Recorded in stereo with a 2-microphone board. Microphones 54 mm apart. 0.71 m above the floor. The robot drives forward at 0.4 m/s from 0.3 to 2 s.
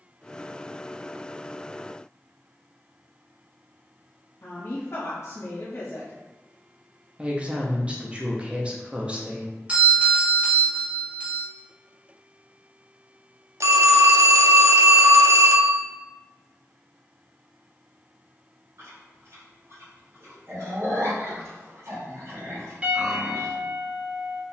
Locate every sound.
4.4 s a woman speaking: 50° left (ahead or behind), 0.8 m
7.2 s a woman speaking: 20° right (ahead or behind), 0.8 m
9.7 s a doorbell: 25° right (ahead or behind), 1.2 m
13.6 s a phone ringing: 60° right (ahead or behind), 0.5 m
18.8 s chewing: 60° right (ahead or behind), 1.9 m
22.8 s a piano: 25° right (ahead or behind), 1.3 m